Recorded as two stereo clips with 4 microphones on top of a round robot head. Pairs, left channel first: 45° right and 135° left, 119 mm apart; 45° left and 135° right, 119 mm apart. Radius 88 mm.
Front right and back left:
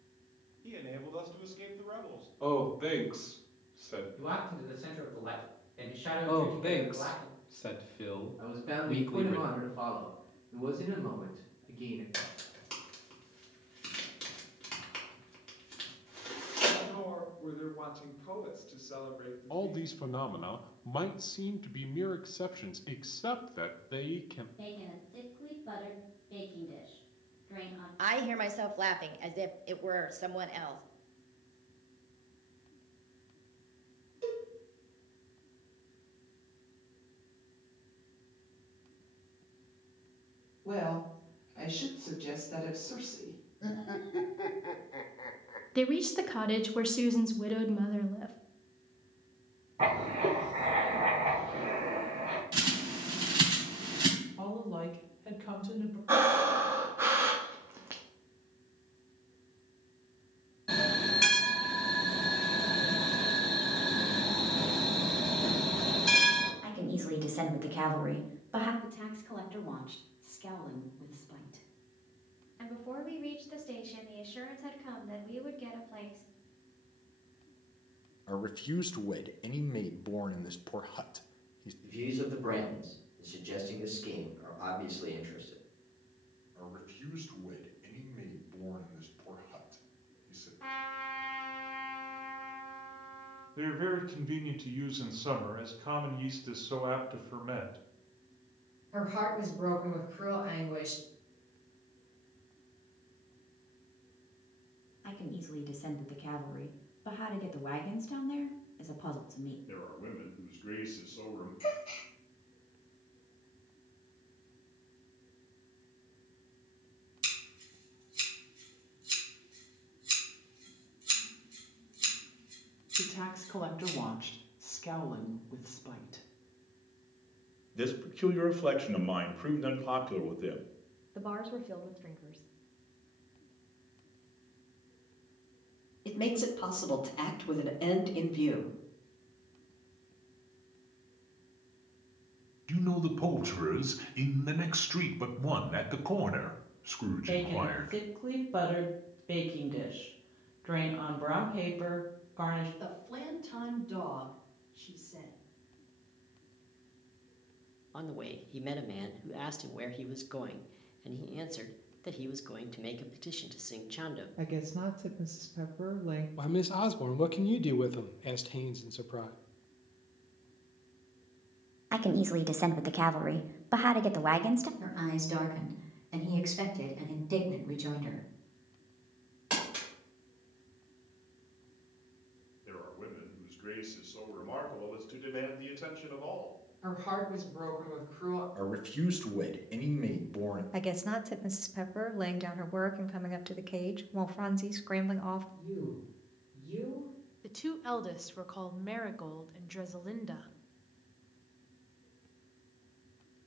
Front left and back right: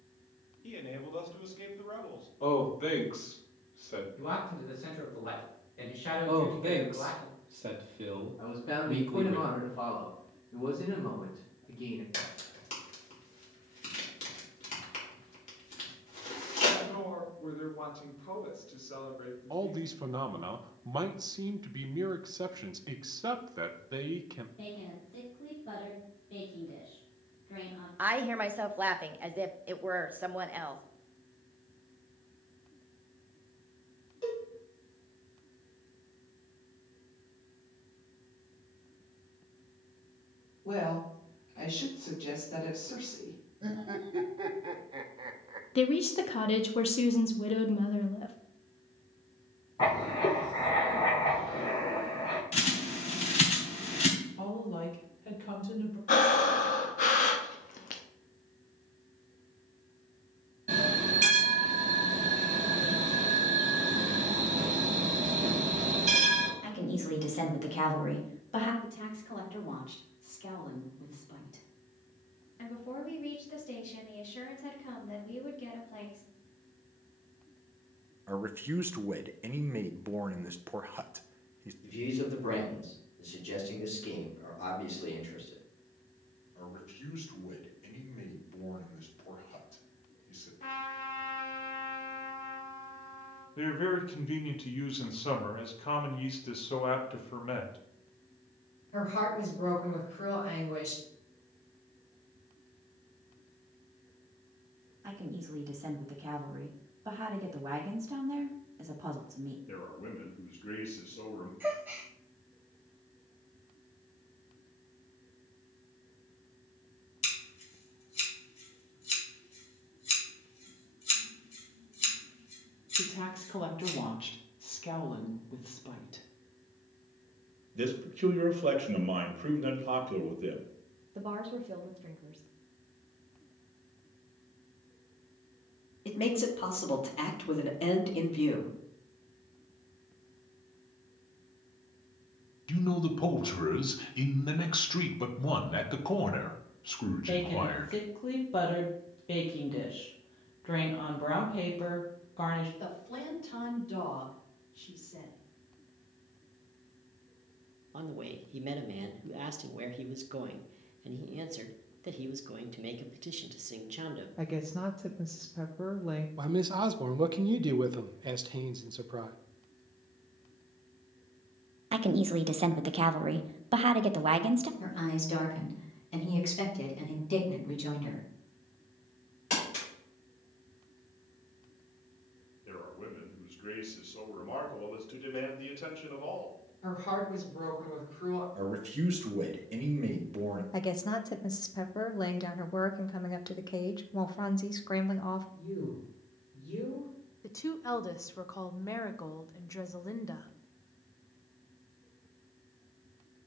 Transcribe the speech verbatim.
He enabled us to escape the rebels. Oh, thanks, said. He walked into the center of the light, and his shadow drew Oh, together thanks, blackly, said Phil. I was bound a point of honor to follow. It was in a moment a gain of trust. Nor were there wanting poets to celebrate the All feast. These phenomena might seem to be mere exceptions, except that they can bake in a thickly buttered baking dish. Drain on. I hear myself laughing as if it were someone else. Well, I should suggest that of Circe. They reached the cottage where Susan's widowed mother lived. All alike had come to Nebraska. I can easily descend with the cavalry. But the tax collector watched, scowling with spite. And before we reached the station, the assurance had come that we would get a place. I refuse to wed any maid born in this poor hut. He's the views of the Brandons in suggesting this scheme are obviously interested. I refuse to wed any maid born in this poor hut, he said. They are very convenient to use in summer, as common yeast is so apt to ferment. Her heart was broken with cruel anguish. I can easily descend with the cavalry, but how to get the wagons down there is a puzzle to me. There are women whose grace is so rem- The tax collector watched, scowling with spite. This peculiar reflection of mine proved unpopular with them. The bars were filled with drinkers. It makes it possible to act with an end in view. You know the poulterers in the next street but one at the corner? Scrooge Bake inquired. Bake in a thickly buttered baking dish. Drain on brown paper, garnish. The Flanton dog, she said. On the way, he met a man who asked him where he was going, and he answered that he was going to make a petition to sing Chanda. I guess not, said Missus Pepper, laying. Why, Miss Osborne, what can you do with them? Asked Haynes in surprise. I can easily descend with the cavalry, but how to get the wagons to... Her eyes darkened, and he expected an indignant rejoinder. There are women whose grace is so remarkable as to demand the attention of all. Her heart was broken with cruel... I refuse to wed any maid born... I guess not, said Missus Pepper, laying down her work and coming up to the cage, while Phronsie scrambling off. You. You? The two eldest were called Marigold and Dressalinda.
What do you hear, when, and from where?
0.6 s a man speaking: 65° left, 1.6 m; by 2.3 s 100° left, 2 m
2.4 s a man speaking: 50° left, 3 m
4.2 s a man speaking: 50° left, 3 m
6.3 s a man speaking: 95° right, 1.1 m
8.4 s a man speaking: 75° left, 2 m
12.1 s a crack: 40° left, 3.5 m
16.8 s a woman speaking: 5° left, 2.5 m
19.5 s a man speaking: 90° right, 0.7 m
24.6 s a woman speaking: 10° left, 3 m
28.0 s a woman speaking: 150° left, 0.6 m
34.2 s a cowbell: 95° left, 1.9 m
40.6 s a woman speaking: 35° left, 4 m
43.6 s laughter: 95° right, 1.1 m
45.8 s a woman speaking: 40° left, 0.6 m
49.8 s writing: 95° left, 1.6 m
52.5 s a bird: 75° left, 3 m
54.4 s a woman speaking: 50° left, 3 m
56.1 s breathing: 65° left, 0.8 m
60.7 s a bell: 130° right, 1.3 m
66.6 s a woman speaking: 60° left, 2 m
68.8 s a woman speaking: 30° left, 3.5 m
72.6 s a woman speaking: 40° left, 2.0 m
78.3 s a man speaking: 70° right, 0.6 m
81.8 s a man speaking: 60° left, 3.5 m
86.5 s a man speaking: 65° left, 2.5 m
90.6 s a trumpet: 35° left, 3 m
93.6 s a man speaking: 85° left, 1.1 m
98.9 s a woman speaking: 60° left, 4 m
105.0 s a woman speaking: 70° right, 1.3 m
109.7 s a man speaking: 15° left, 1.4 m
111.6 s a gasp: 65° right, 0.8 m
117.2 s scissors: 75° left, 2.5 m
123.0 s a woman speaking: 20° left, 1.5 m
127.8 s a man speaking: 140° right, 1.1 m
131.2 s a woman speaking: 145° right, 0.8 m
136.1 s a man speaking: 5° left, 1.5 m
142.7 s a man speaking: 75° left, 1.1 m
147.3 s a woman speaking: 65° left, 1.2 m
152.8 s a woman speaking: 55° left, 4 m
157.9 s a man speaking: 130° right, 0.9 m
164.4 s a woman speaking: 135° left, 0.6 m
166.4 s a man speaking: 85° right, 0.5 m
171.9 s a woman speaking: 160° right, 0.7 m
174.8 s a woman speaking: 70° left, 2 m
179.5 s crumpling: 55° left, 4 m
182.7 s a man speaking: 15° left, 2 m
186.8 s a woman speaking: 55° left, 3.5 m
188.6 s a man speaking: 140° right, 1.2 m
190.7 s a woman speaking: 55° left, 0.7 m
195.6 s a man speaking: 70° left, 3 m
197.4 s a woman speaking: 45° left, 0.6 m